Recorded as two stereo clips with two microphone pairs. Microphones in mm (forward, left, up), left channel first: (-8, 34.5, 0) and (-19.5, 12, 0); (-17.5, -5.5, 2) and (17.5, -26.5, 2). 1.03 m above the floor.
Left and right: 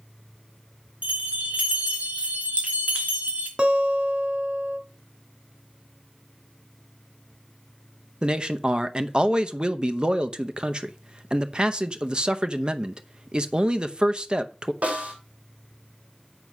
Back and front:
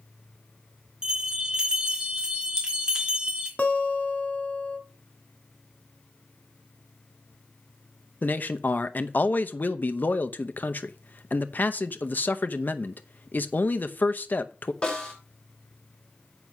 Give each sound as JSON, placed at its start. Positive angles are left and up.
{"t": 1.0, "sound": "a bell", "azimuth_deg": -100, "distance_m": 3.0}
{"t": 3.6, "sound": "a guitar", "azimuth_deg": -165, "distance_m": 1.7}
{"t": 8.2, "sound": "a man speaking", "azimuth_deg": -170, "distance_m": 0.8}
{"t": 14.8, "sound": "a snare drum", "azimuth_deg": -145, "distance_m": 3.5}